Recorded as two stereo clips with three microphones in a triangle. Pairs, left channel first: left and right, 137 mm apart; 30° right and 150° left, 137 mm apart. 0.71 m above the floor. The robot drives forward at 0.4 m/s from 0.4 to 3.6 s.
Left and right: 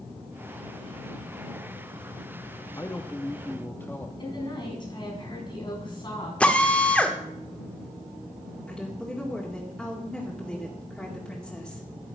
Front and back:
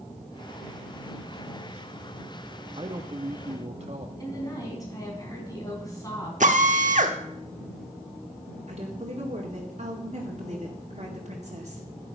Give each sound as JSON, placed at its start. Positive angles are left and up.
{"t": 2.8, "sound": "a man speaking", "azimuth_deg": 140, "distance_m": 0.6}
{"t": 4.2, "sound": "a woman speaking", "azimuth_deg": 35, "distance_m": 6.0}
{"t": 6.4, "sound": "a drill", "azimuth_deg": 170, "distance_m": 1.2}
{"t": 8.7, "sound": "a woman speaking", "azimuth_deg": 175, "distance_m": 2.0}